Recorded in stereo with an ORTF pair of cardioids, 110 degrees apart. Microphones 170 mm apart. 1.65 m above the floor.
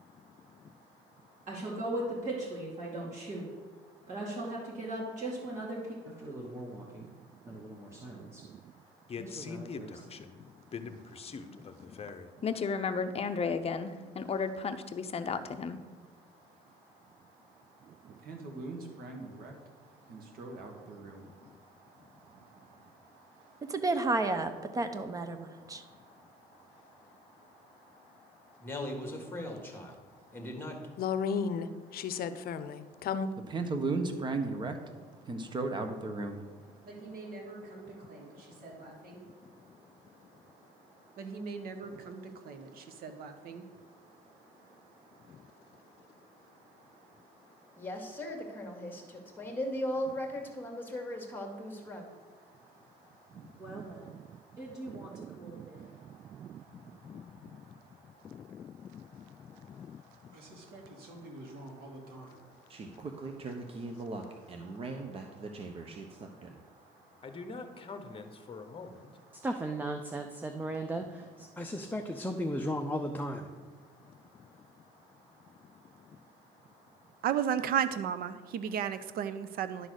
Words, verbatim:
I shall go with the Pytchley if I don't shoot, but I shall have to get up just when other people... After a little more walking and a little more silence... He had seen the abduction, been in pursuit of the ferry. Mitchie remembered Andre again and ordered Punch to be sent out to him. The Pantaloon sprang erect and strode out of the room. It's a bit high up, but that don't matter much. Nellie was a frail child and did not... Laureen, she said firmly, come. The Pantaloon sprang erect and strode out of the room. But he may never come to claim it, she said, laughing. But he may never come to claim it, she said, laughing. Yes, sir, the colonel hastened to explain. In the old records, Columbus River is called Goose Run. Well, then, it do want to cool a bit. I suspected something was wrong all the time. She quickly turned the key in the lock and ran back to the chamber she had slept in. I do not countenance for a moment. Stuff and nonsense, said Miranda. I suspected something was wrong all the time. I was unkind to Mama, he began exclaiming suddenly.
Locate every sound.
1.5 s a woman speaking: 45° right, 3 m
6.0 s a man speaking: 15° right, 1.2 m
9.1 s a man speaking: 35° left, 0.8 m
12.4 s a woman speaking: 35° left, 0.7 m
18.1 s a man speaking: 60° right, 1.8 m
23.6 s a woman speaking: 20° right, 0.8 m
28.6 s a man speaking: 15° left, 1.9 m
31.0 s a woman speaking: 65° left, 0.6 m
33.4 s a man speaking: 25° right, 1.1 m
36.9 s a woman speaking: 60° right, 4 m
41.2 s a woman speaking: 65° right, 1.1 m
47.8 s a woman speaking: 10° left, 2 m
53.6 s a woman speaking: 20° right, 2 m
60.3 s a man speaking: 65° right, 2.5 m
62.7 s a man speaking: 35° right, 0.8 m
67.2 s a man speaking: 30° left, 1.0 m
69.3 s a woman speaking: 10° right, 0.6 m
71.6 s a man speaking: 10° left, 0.6 m
77.2 s a woman speaking: 65° right, 0.6 m